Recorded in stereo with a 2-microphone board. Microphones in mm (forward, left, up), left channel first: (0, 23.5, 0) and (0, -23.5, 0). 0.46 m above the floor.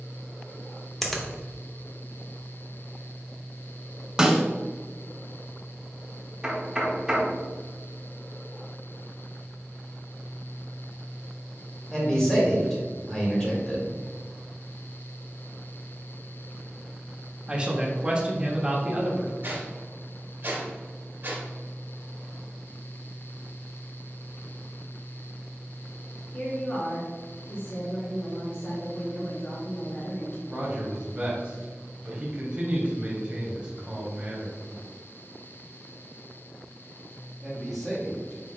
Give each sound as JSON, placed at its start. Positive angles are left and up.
{"t": 1.0, "sound": "a finger snap", "side_deg": 5, "distance_m": 0.8}
{"t": 4.2, "sound": "a snare drum", "side_deg": -15, "distance_m": 0.7}
{"t": 6.4, "sound": "knocking", "side_deg": -15, "distance_m": 1.1}
{"t": 11.9, "sound": "a man speaking", "side_deg": 10, "distance_m": 1.4}
{"t": 17.5, "sound": "a man speaking", "side_deg": -20, "distance_m": 0.9}
{"t": 19.4, "sound": "a whoosh", "side_deg": -55, "distance_m": 1.6}
{"t": 26.3, "sound": "a woman speaking", "side_deg": 50, "distance_m": 1.5}
{"t": 30.5, "sound": "a man speaking", "side_deg": -25, "distance_m": 1.2}
{"t": 37.4, "sound": "a man speaking", "side_deg": 0, "distance_m": 1.0}